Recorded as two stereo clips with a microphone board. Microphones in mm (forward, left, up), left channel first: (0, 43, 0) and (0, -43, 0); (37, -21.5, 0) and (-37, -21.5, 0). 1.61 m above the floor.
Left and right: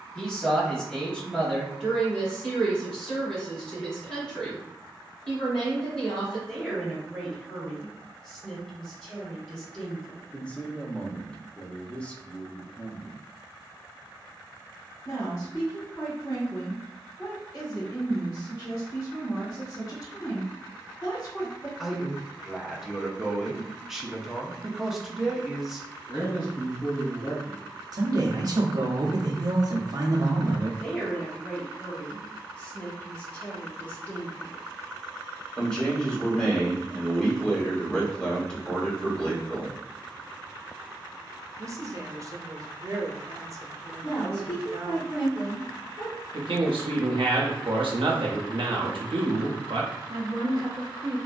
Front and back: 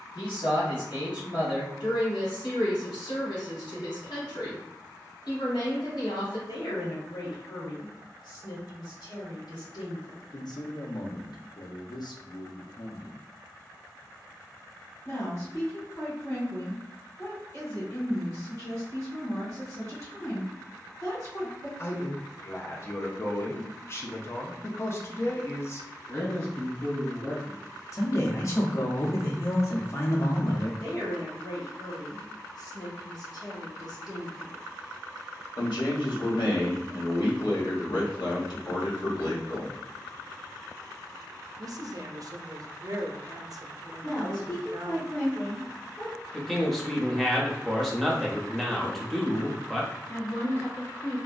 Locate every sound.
0.1 s a man speaking: 10° left, 1.8 m
1.8 s a woman speaking: 10° left, 2.0 m
6.5 s a woman speaking: 5° left, 1.6 m
10.3 s a man speaking: 15° left, 0.6 m
15.1 s a woman speaking: 50° left, 1.7 m
21.8 s a man speaking: 5° right, 0.6 m
26.1 s a man speaking: 55° left, 1.5 m
27.9 s a man speaking: 50° right, 0.8 m
30.8 s a woman speaking: 15° left, 1.1 m
35.6 s a man speaking: 10° left, 1.1 m
41.6 s a woman speaking: 145° right, 0.5 m
44.0 s a woman speaking: 65° left, 1.1 m
46.3 s a man speaking: 90° right, 0.8 m
50.1 s a woman speaking: 60° right, 0.8 m